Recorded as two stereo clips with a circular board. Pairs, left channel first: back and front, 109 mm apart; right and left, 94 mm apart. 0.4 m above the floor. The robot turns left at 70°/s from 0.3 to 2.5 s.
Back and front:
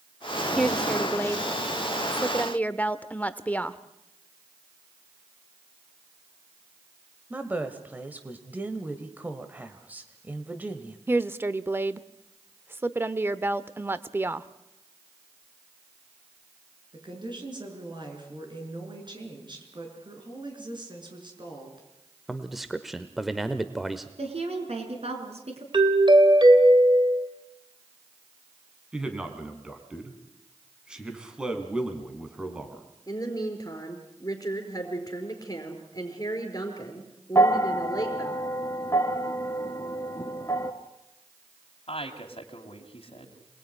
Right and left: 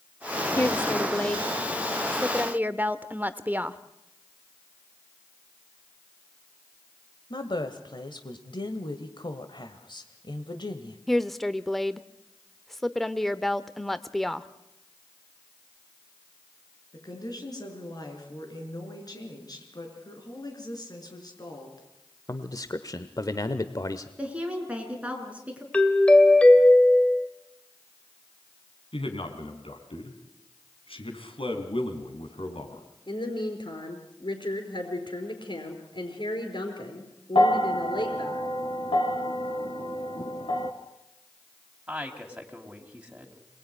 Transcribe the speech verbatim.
Here's the sturdy blade. Slip it under your belt and let's be off. My birthplace was Dinwiddie Courthouse in Virginia. Here's a sturdy blade. Slip it under your belt and let's be off. The conditions of her life were in no way changed, but her whole existence was stalled. From the description of inanimate bodies, the hearing baby bubbles because she had not been abducted. She had fled willingly with her lover. In the meantime, Richard had returned to camp, and Harry Duncan, wounded in a lake battle. I guess I can wait, he said.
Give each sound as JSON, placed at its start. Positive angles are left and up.
{"t": 0.6, "sound": "a woman speaking", "azimuth_deg": -95, "distance_m": 0.9}
{"t": 7.3, "sound": "a woman speaking", "azimuth_deg": -70, "distance_m": 1.6}
{"t": 11.1, "sound": "a woman speaking", "azimuth_deg": -5, "distance_m": 0.8}
{"t": 16.9, "sound": "a woman speaking", "azimuth_deg": -45, "distance_m": 6.5}
{"t": 22.3, "sound": "a man speaking", "azimuth_deg": -85, "distance_m": 1.0}
{"t": 24.2, "sound": "a woman speaking", "azimuth_deg": 15, "distance_m": 5.0}
{"t": 25.7, "sound": "a doorbell", "azimuth_deg": -15, "distance_m": 2.0}
{"t": 28.9, "sound": "a man speaking", "azimuth_deg": -80, "distance_m": 4.0}
{"t": 33.1, "sound": "a woman speaking", "azimuth_deg": -120, "distance_m": 4.5}
{"t": 37.4, "sound": "a bell", "azimuth_deg": -115, "distance_m": 2.0}
{"t": 41.9, "sound": "a woman speaking", "azimuth_deg": 165, "distance_m": 3.0}